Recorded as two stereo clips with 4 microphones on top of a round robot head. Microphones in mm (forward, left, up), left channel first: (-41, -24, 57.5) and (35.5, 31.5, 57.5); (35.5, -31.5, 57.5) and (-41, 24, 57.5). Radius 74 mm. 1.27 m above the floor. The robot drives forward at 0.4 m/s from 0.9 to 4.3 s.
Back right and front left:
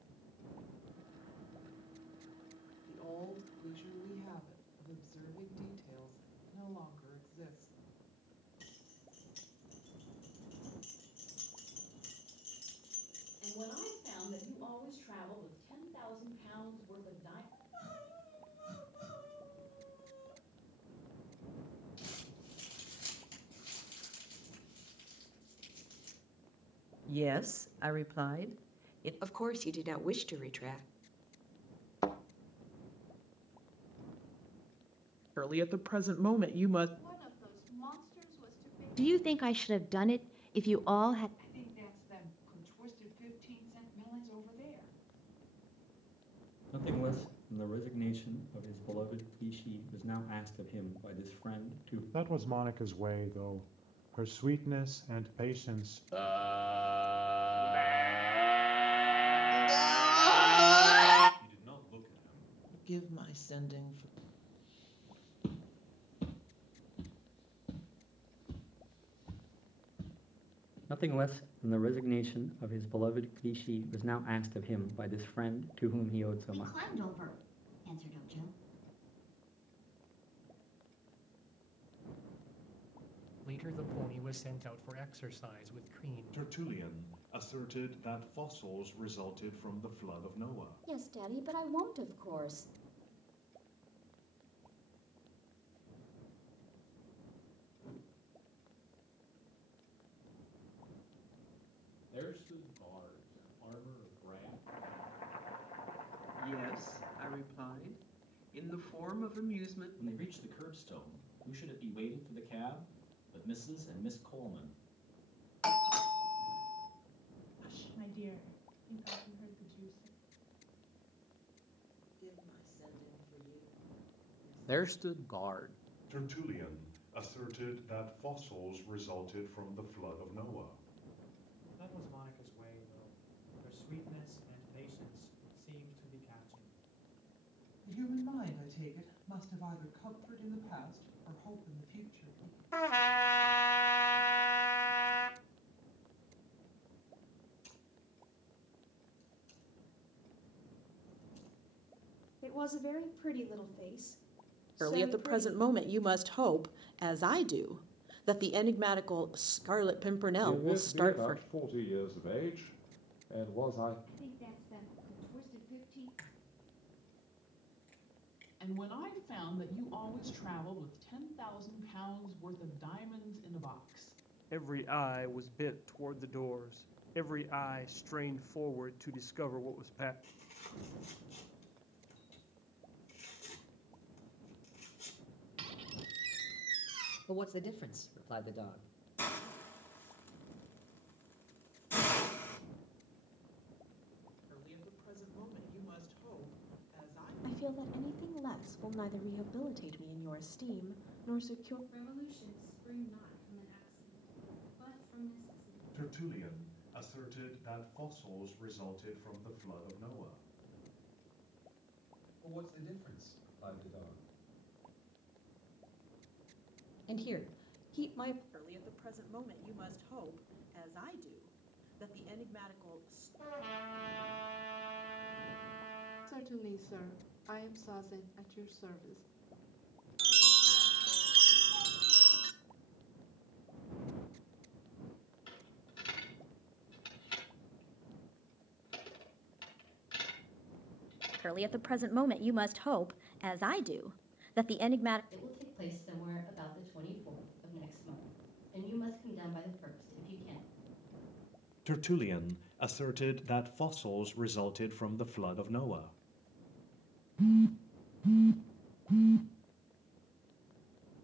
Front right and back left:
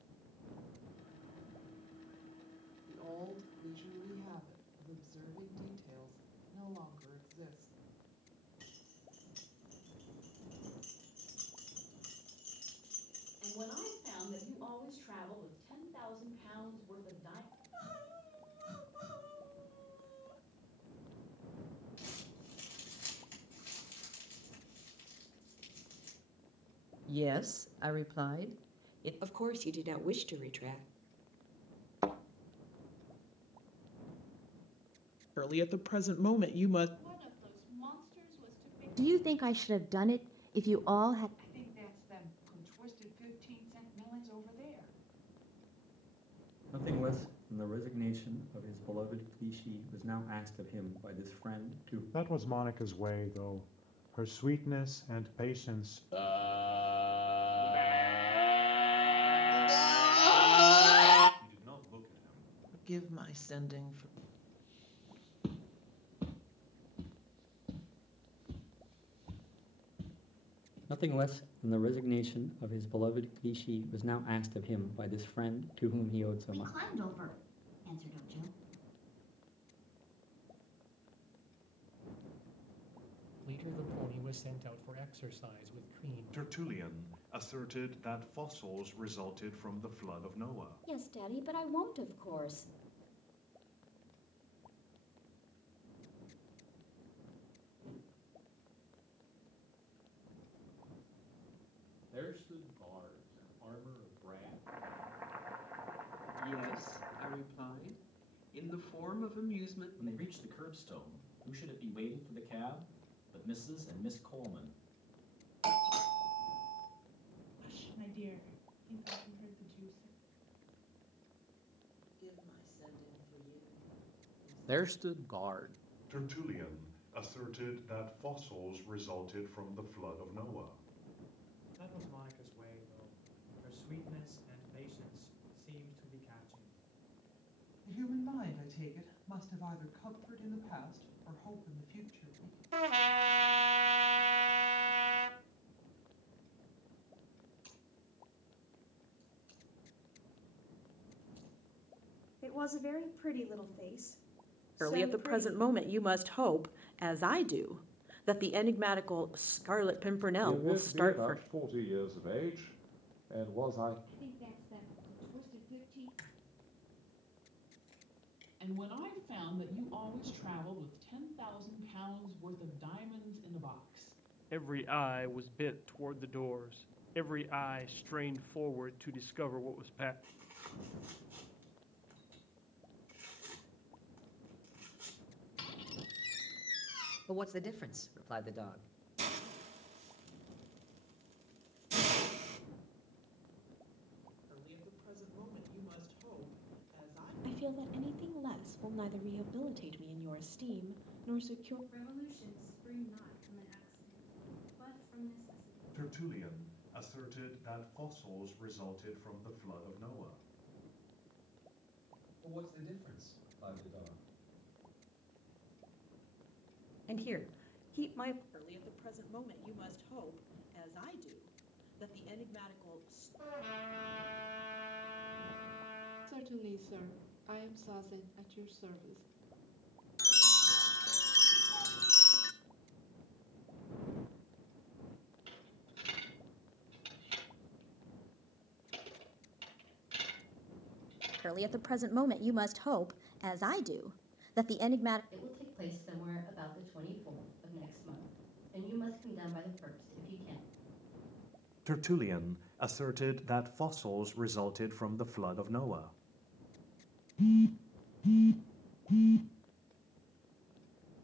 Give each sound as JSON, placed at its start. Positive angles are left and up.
{"t": 2.9, "sound": "a woman speaking", "azimuth_deg": -170, "distance_m": 3.0}
{"t": 8.6, "sound": "keys jangling", "azimuth_deg": -115, "distance_m": 4.5}
{"t": 13.4, "sound": "a woman speaking", "azimuth_deg": -120, "distance_m": 4.5}
{"t": 17.5, "sound": "crying", "azimuth_deg": -125, "distance_m": 8.0}
{"t": 22.0, "sound": "crumpling", "azimuth_deg": -105, "distance_m": 8.0}
{"t": 27.1, "sound": "a woman speaking", "azimuth_deg": 100, "distance_m": 1.0}
{"t": 29.2, "sound": "a woman speaking", "azimuth_deg": 130, "distance_m": 1.0}
{"t": 32.0, "sound": "a thud", "azimuth_deg": 180, "distance_m": 0.6}
{"t": 35.4, "sound": "a woman speaking", "azimuth_deg": -40, "distance_m": 0.7}
{"t": 37.0, "sound": "a woman speaking", "azimuth_deg": 155, "distance_m": 3.5}
{"t": 39.0, "sound": "a woman speaking", "azimuth_deg": 140, "distance_m": 0.5}
{"t": 41.4, "sound": "a woman speaking", "azimuth_deg": -135, "distance_m": 8.0}
{"t": 46.7, "sound": "a man speaking", "azimuth_deg": -155, "distance_m": 2.5}
{"t": 52.1, "sound": "a man speaking", "azimuth_deg": 5, "distance_m": 0.6}
{"t": 56.1, "sound": "a scream", "azimuth_deg": -60, "distance_m": 0.9}
{"t": 61.4, "sound": "a man speaking", "azimuth_deg": -155, "distance_m": 3.5}
{"t": 62.7, "sound": "a woman speaking", "azimuth_deg": -120, "distance_m": 1.1}
{"t": 64.2, "sound": "footsteps", "azimuth_deg": -95, "distance_m": 2.5}
{"t": 70.9, "sound": "a man speaking", "azimuth_deg": -70, "distance_m": 1.0}
{"t": 76.5, "sound": "a woman speaking", "azimuth_deg": -145, "distance_m": 9.0}
{"t": 83.5, "sound": "a man speaking", "azimuth_deg": 125, "distance_m": 1.2}
{"t": 86.3, "sound": "a man speaking", "azimuth_deg": -130, "distance_m": 2.5}
{"t": 90.9, "sound": "a woman speaking", "azimuth_deg": -15, "distance_m": 1.7}
{"t": 97.8, "sound": "a whoosh", "azimuth_deg": 170, "distance_m": 3.5}
{"t": 102.1, "sound": "a man speaking", "azimuth_deg": -155, "distance_m": 2.5}
{"t": 104.7, "sound": "chopping", "azimuth_deg": -145, "distance_m": 1.7}
{"t": 106.4, "sound": "a woman speaking", "azimuth_deg": -70, "distance_m": 3.0}
{"t": 110.0, "sound": "a man speaking", "azimuth_deg": -135, "distance_m": 8.5}
{"t": 115.6, "sound": "a doorbell", "azimuth_deg": 135, "distance_m": 1.9}
{"t": 117.6, "sound": "a woman speaking", "azimuth_deg": 165, "distance_m": 5.5}
{"t": 119.1, "sound": "a camera shutter", "azimuth_deg": -135, "distance_m": 7.0}
{"t": 122.1, "sound": "a woman speaking", "azimuth_deg": -85, "distance_m": 4.0}
{"t": 124.7, "sound": "a man speaking", "azimuth_deg": 180, "distance_m": 0.6}
{"t": 126.1, "sound": "a man speaking", "azimuth_deg": -140, "distance_m": 5.0}
{"t": 131.8, "sound": "a man speaking", "azimuth_deg": -130, "distance_m": 7.0}
{"t": 137.8, "sound": "a woman speaking", "azimuth_deg": -95, "distance_m": 7.5}
{"t": 142.7, "sound": "a trumpet", "azimuth_deg": 150, "distance_m": 1.1}
{"t": 147.6, "sound": "scissors", "azimuth_deg": -145, "distance_m": 5.5}
{"t": 152.4, "sound": "a woman speaking", "azimuth_deg": -100, "distance_m": 2.5}
{"t": 154.8, "sound": "a woman speaking", "azimuth_deg": 75, "distance_m": 0.7}
{"t": 160.4, "sound": "a man speaking", "azimuth_deg": -170, "distance_m": 1.0}
{"t": 164.1, "sound": "a woman speaking", "azimuth_deg": 180, "distance_m": 2.5}
{"t": 166.2, "sound": "a crack", "azimuth_deg": -70, "distance_m": 1.9}
{"t": 168.6, "sound": "a woman speaking", "azimuth_deg": 170, "distance_m": 3.0}
{"t": 174.5, "sound": "a man speaking", "azimuth_deg": -100, "distance_m": 0.6}
{"t": 180.2, "sound": "tearing paper", "azimuth_deg": -145, "distance_m": 2.5}
{"t": 185.6, "sound": "a squeak", "azimuth_deg": 0, "distance_m": 1.8}
{"t": 187.3, "sound": "a man speaking", "azimuth_deg": -120, "distance_m": 1.3}
{"t": 189.2, "sound": "a hiss", "azimuth_deg": 145, "distance_m": 1.0}
{"t": 194.5, "sound": "a woman speaking", "azimuth_deg": -175, "distance_m": 4.0}
{"t": 197.4, "sound": "a woman speaking", "azimuth_deg": 165, "distance_m": 1.3}
{"t": 201.9, "sound": "a woman speaking", "azimuth_deg": -100, "distance_m": 4.0}
{"t": 205.9, "sound": "a man speaking", "azimuth_deg": -95, "distance_m": 7.5}
{"t": 212.4, "sound": "a man speaking", "azimuth_deg": -170, "distance_m": 6.5}
{"t": 217.1, "sound": "a woman speaking", "azimuth_deg": -105, "distance_m": 1.3}
{"t": 218.5, "sound": "a woman speaking", "azimuth_deg": -35, "distance_m": 1.8}
{"t": 223.4, "sound": "a trumpet", "azimuth_deg": -140, "distance_m": 7.0}
{"t": 226.3, "sound": "a woman speaking", "azimuth_deg": 155, "distance_m": 1.4}
{"t": 230.2, "sound": "a chime", "azimuth_deg": 25, "distance_m": 0.9}
{"t": 235.5, "sound": "a dropped coin", "azimuth_deg": 175, "distance_m": 5.0}
{"t": 241.4, "sound": "a woman speaking", "azimuth_deg": 105, "distance_m": 0.5}
{"t": 245.3, "sound": "a woman speaking", "azimuth_deg": -145, "distance_m": 6.0}
{"t": 251.9, "sound": "a man speaking", "azimuth_deg": -155, "distance_m": 0.8}
{"t": 257.4, "sound": "a phone buzzing", "azimuth_deg": -40, "distance_m": 0.6}